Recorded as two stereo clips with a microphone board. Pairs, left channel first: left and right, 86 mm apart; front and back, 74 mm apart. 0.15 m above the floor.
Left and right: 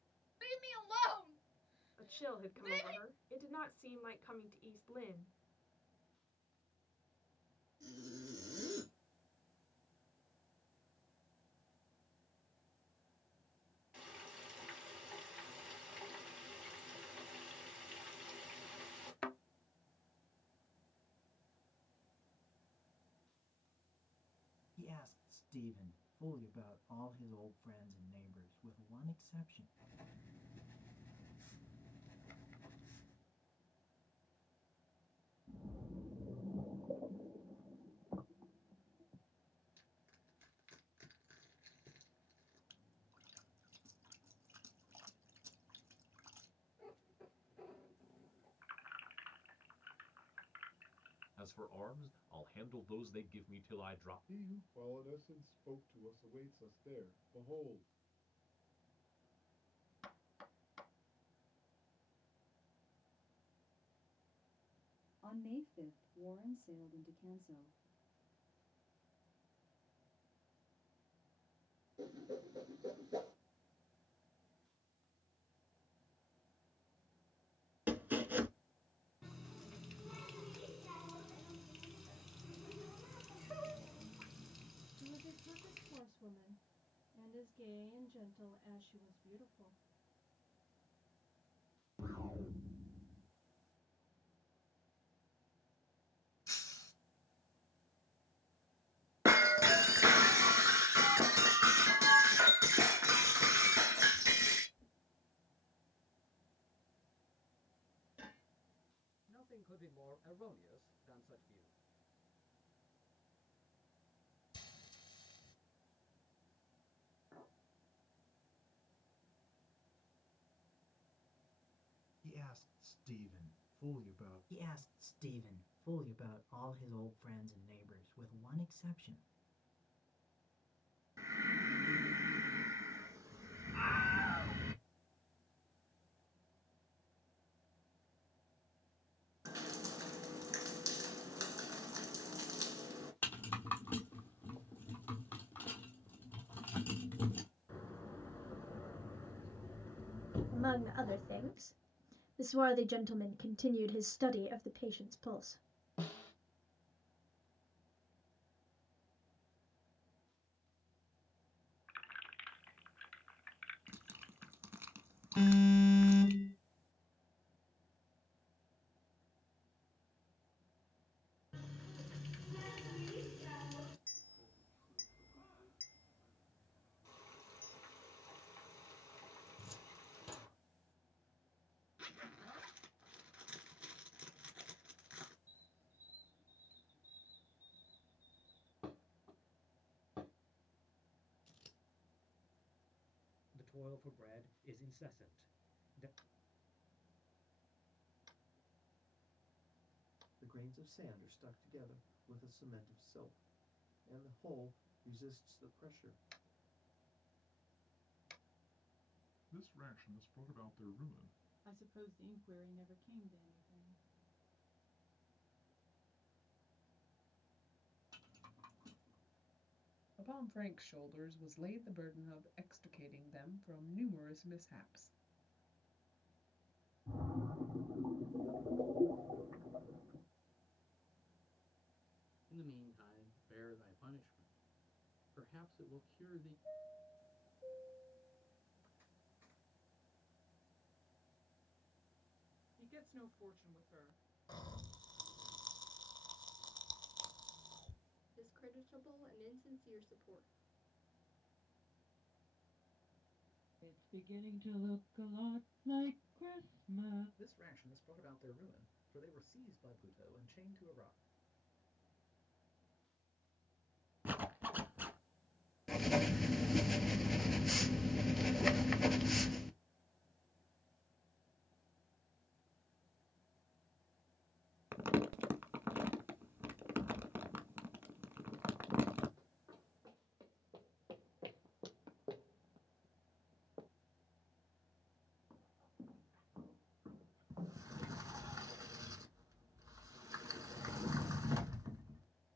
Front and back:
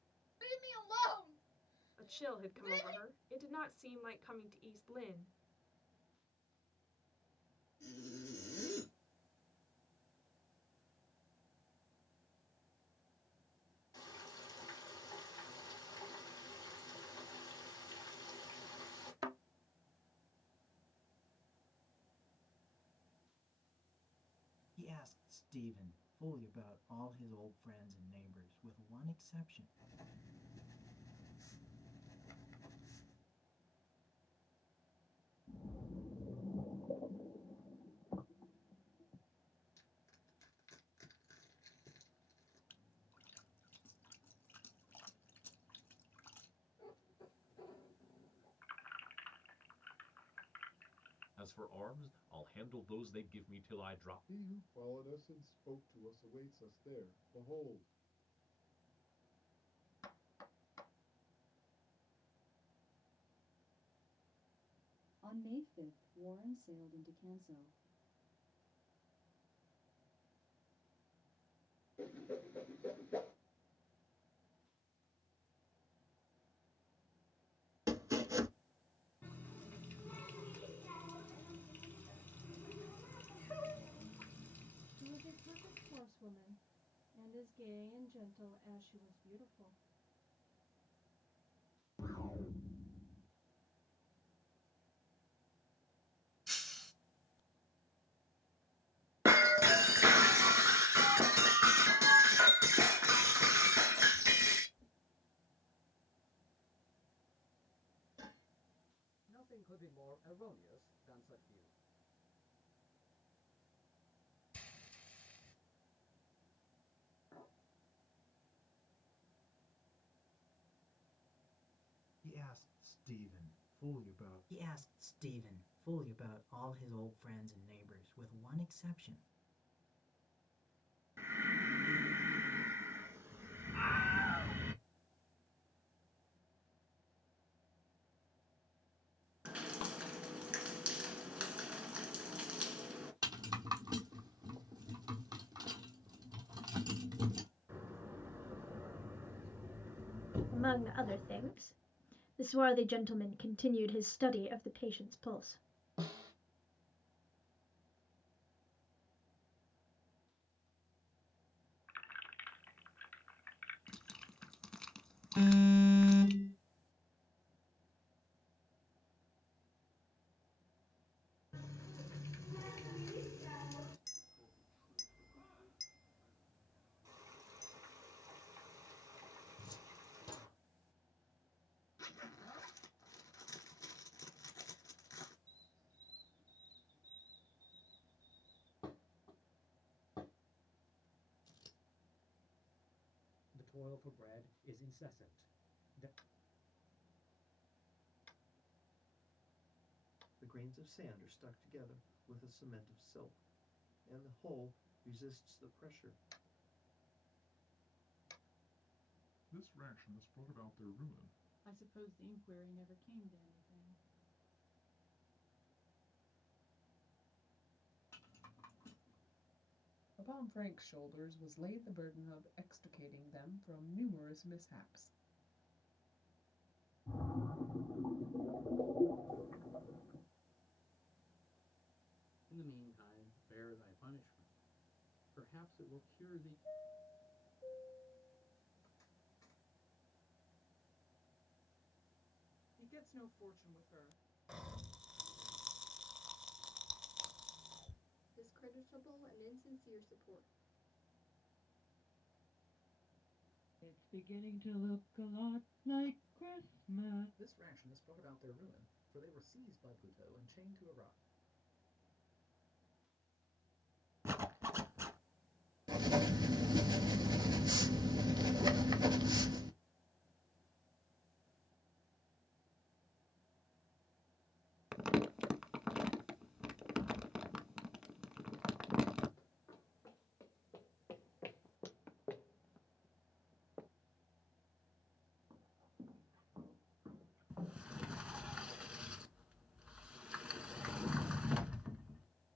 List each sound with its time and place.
0.4 s a shout: 5° right, 2 m
2.0 s a woman speaking: 100° left, 1.0 m
7.8 s a zipper: 50° right, 2.5 m
13.9 s frying: 10° right, 3.5 m
19.2 s a thud: 165° left, 1.0 m
24.8 s a man speaking: 90° left, 1.4 m
29.8 s writing: 25° left, 1.1 m
35.5 s a splash: 25° right, 0.9 m
39.8 s crushing: 30° right, 2.5 m
42.7 s a splash: 45° right, 0.6 m
46.8 s a cat meowing: straight ahead, 2.5 m
48.6 s keys jangling: 45° right, 1.1 m
51.4 s a man speaking: 45° left, 1.3 m
54.3 s a man speaking: 20° right, 2.5 m
60.0 s knocking: straight ahead, 2 m
65.2 s a woman speaking: 160° right, 2.5 m
72.0 s a whoosh: 65° right, 1.2 m
77.9 s chopping: 150° right, 0.6 m
79.2 s a running tap: 5° right, 1.0 m
85.0 s a woman speaking: 155° right, 1.9 m
92.0 s an explosion: 40° right, 2.0 m
96.5 s breaking glass: 85° left, 0.9 m
99.2 s breaking glass: 140° right, 0.8 m
104.8 s knocking: 160° right, 2.5 m
109.3 s a man speaking: 10° left, 1.6 m
114.5 s frying: 70° left, 0.6 m
117.3 s a clink: 30° right, 1.7 m
122.2 s a man speaking: 20° left, 1.2 m
124.5 s a man speaking: 130° left, 1.2 m
131.2 s breathing: 130° right, 0.6 m
133.7 s a scream: 30° left, 1.1 m
139.4 s dripping: 115° right, 1.5 m
143.2 s a rattle: 160° left, 1.0 m
147.7 s a door slam: 140° left, 1.2 m
150.5 s a woman speaking: 60° right, 1.5 m
156.0 s a snare drum: 155° left, 1.7 m
161.9 s keys jangling: 25° left, 0.8 m
163.9 s dripping: 70° right, 0.6 m
165.4 s an alarm: 150° left, 2 m
171.5 s a running tap: 5° left, 1.3 m
174.1 s a clink: 100° left, 0.7 m
177.1 s frying: 145° left, 1.6 m
179.5 s a cupboard door: 5° right, 1.4 m
182.0 s a zipper: 20° right, 1.4 m
185.5 s a squeak: 155° right, 1.0 m
188.8 s dishes clattering: 10° right, 3 m
191.5 s scissors: 10° left, 1.1 m
193.5 s a man speaking: straight ahead, 3 m
196.2 s tapping: 65° right, 1.3 m
200.4 s a man speaking: 100° right, 2 m
206.3 s tapping: 5° left, 1.3 m
209.5 s a man speaking: 30° left, 1.2 m
211.7 s a woman speaking: 50° right, 2 m
218.1 s a rattle: 50° right, 2.5 m
220.2 s a woman speaking: 5° right, 2.0 m
227.1 s a splash: 45° right, 2.5 m
232.5 s a man speaking: 5° right, 1.3 m
236.6 s a chime: 30° right, 3 m
242.8 s a woman speaking: 25° right, 2.0 m
244.5 s a pop: 105° left, 0.7 m
248.4 s a woman speaking: 15° right, 1.7 m
253.8 s singing: 45° right, 1.2 m
257.4 s a man speaking: 155° left, 2.5 m
264.2 s a zipper: 150° right, 0.6 m
265.9 s writing: straight behind, 0.6 m
274.9 s crumpling: 110° right, 0.7 m
279.4 s running footsteps: 45° right, 2.5 m; by 283.9 s 120° right, 0.7 m
285.5 s footsteps: 175° right, 1.4 m; by 288.4 s 110° right, 1.4 m
287.5 s a sliding door: 110° right, 0.9 m